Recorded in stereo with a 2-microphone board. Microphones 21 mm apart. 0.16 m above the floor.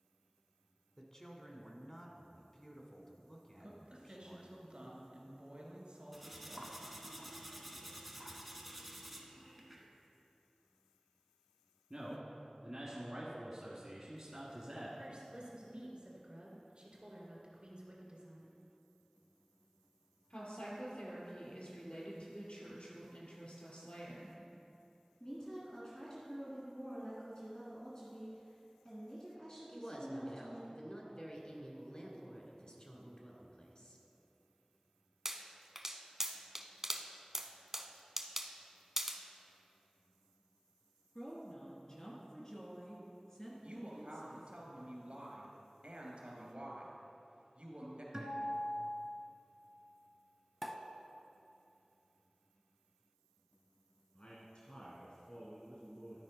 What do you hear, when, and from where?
1.0 s a man speaking: 25° left (ahead or behind), 1.2 m
3.6 s a woman speaking: 55° right (ahead or behind), 2 m
6.1 s cutlery clinking: centre (ahead or behind), 1.1 m
11.9 s a man speaking: 25° right (ahead or behind), 1.2 m
15.0 s a woman speaking: 50° right (ahead or behind), 1.8 m
20.3 s a woman speaking: 65° left (ahead or behind), 3 m
25.2 s a woman speaking: 35° left (ahead or behind), 1.6 m
29.7 s a woman speaking: 45° left (ahead or behind), 1.7 m
35.2 s a pop: 15° right (ahead or behind), 0.6 m
41.1 s a woman speaking: 30° left (ahead or behind), 1.7 m
43.6 s a woman speaking: 60° right (ahead or behind), 2.5 m
48.1 s a guitar: 35° right (ahead or behind), 1.9 m
50.6 s a pop: 10° left (ahead or behind), 0.7 m
54.1 s a man speaking: 50° left (ahead or behind), 2 m